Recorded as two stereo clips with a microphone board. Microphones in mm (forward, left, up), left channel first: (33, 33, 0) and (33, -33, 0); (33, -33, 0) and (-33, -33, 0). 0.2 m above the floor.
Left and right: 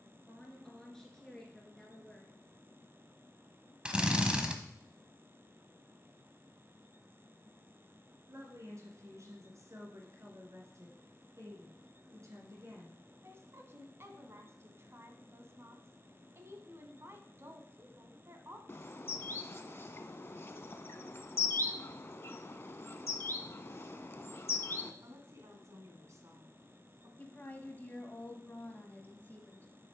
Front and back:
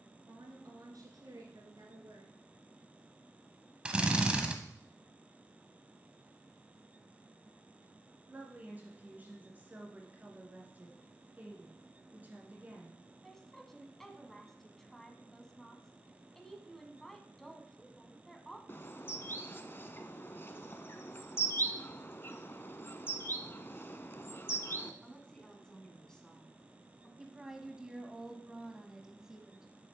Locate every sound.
0.2 s a woman speaking: 170° left, 2.5 m
3.9 s a drill: 135° right, 0.9 m
8.3 s a woman speaking: 120° right, 2.5 m
13.2 s a woman speaking: 80° right, 1.3 m
18.7 s a bird: 45° left, 0.6 m
25.0 s a woman speaking: 80° right, 1.8 m
27.2 s a woman speaking: 110° left, 1.1 m